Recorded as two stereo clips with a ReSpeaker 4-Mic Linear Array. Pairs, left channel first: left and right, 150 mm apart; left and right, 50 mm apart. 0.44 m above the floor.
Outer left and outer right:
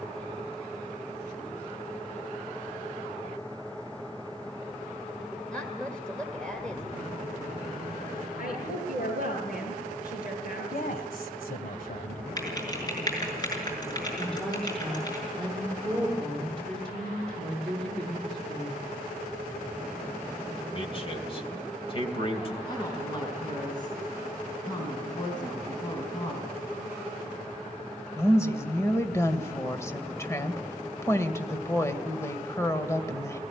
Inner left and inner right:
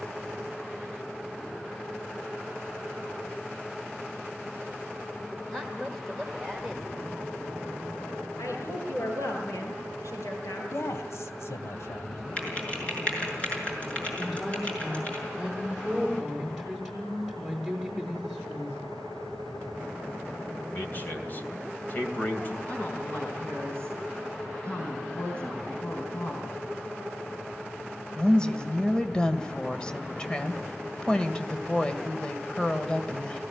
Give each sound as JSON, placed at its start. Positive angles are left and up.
{"t": 5.5, "sound": "a woman speaking", "side_deg": 5, "distance_m": 2.0}
{"t": 8.4, "sound": "a woman speaking", "side_deg": 75, "distance_m": 8.0}
{"t": 10.7, "sound": "a man speaking", "side_deg": 70, "distance_m": 2.5}
{"t": 12.4, "sound": "typing on a keyboard", "side_deg": 25, "distance_m": 6.0}
{"t": 14.2, "sound": "a woman speaking", "side_deg": 5, "distance_m": 6.5}
{"t": 20.7, "sound": "a man speaking", "side_deg": 40, "distance_m": 3.0}
{"t": 22.7, "sound": "a woman speaking", "side_deg": 25, "distance_m": 3.5}
{"t": 28.2, "sound": "a woman speaking", "side_deg": 20, "distance_m": 1.7}